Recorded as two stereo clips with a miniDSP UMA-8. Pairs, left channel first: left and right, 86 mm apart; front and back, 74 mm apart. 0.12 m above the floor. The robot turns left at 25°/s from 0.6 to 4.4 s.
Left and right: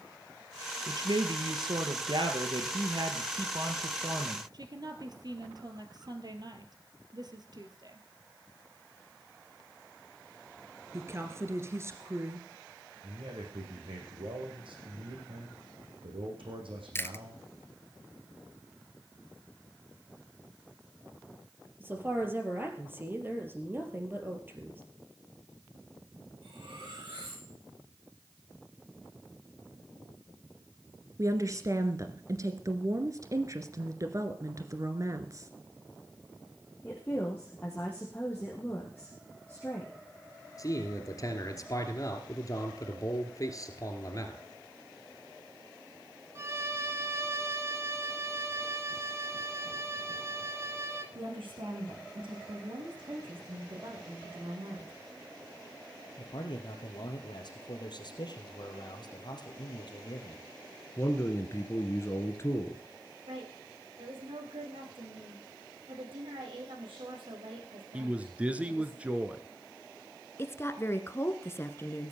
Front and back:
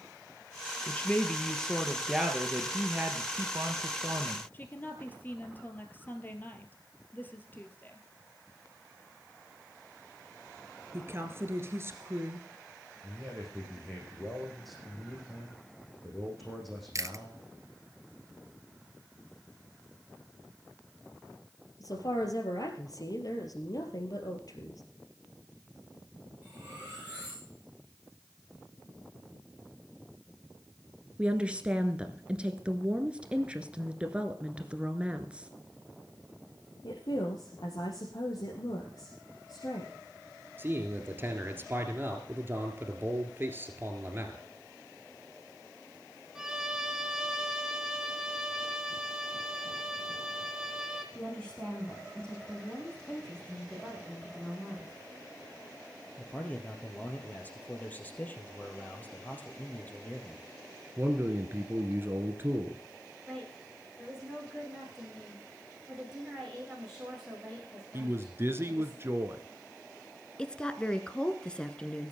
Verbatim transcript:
It may be you sort of gather that he had to keep on performing. She cannot be seen until next Sunday night. This is Tuesday. He comforted his crew. And yet if they behaved well against the youth and but ill towards us now. So far as ever I can see, there is nothing but oak trees. We understand them and take the warmest interest in the development of the romance. It feels, as I suppose it looks, straight. Seeing that the tanner had spied him out, Little John put a bold face upon the map. We understand them and take the warmest interest in the development of the romance. The party had not been long at rest before their suspicions were aroused that hostile Indians were near them. One billion people use only tools. Right. It was no good enough to me. For the dinner I ate on the shore so late was... He was dizzy with joy. It's got very cold this afternoon,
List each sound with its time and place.
0.9 s a man speaking: 60° right, 2.5 m; by 4.4 s 150° right, 2.5 m
4.5 s a woman speaking: 60° right, 2.5 m
10.9 s a woman speaking: 135° right, 1.8 m
13.0 s a man speaking: 90° right, 6 m
16.9 s chewing: 150° left, 0.8 m
21.8 s a woman speaking: 30° right, 3 m
26.4 s cutlery clinking: 110° right, 7.5 m
31.2 s a woman speaking: 115° right, 1.6 m
36.8 s a woman speaking: 20° left, 3.5 m
40.6 s a man speaking: 125° left, 2.5 m
46.4 s a violin: 105° right, 1.5 m
51.1 s a woman speaking: 80° right, 8 m
56.2 s a man speaking: 65° left, 2.5 m
61.0 s a man speaking: 130° left, 1.7 m
63.3 s a woman speaking: 100° right, 7.5 m
67.9 s a man speaking: 155° right, 1.2 m
70.4 s a woman speaking: 65° left, 1.2 m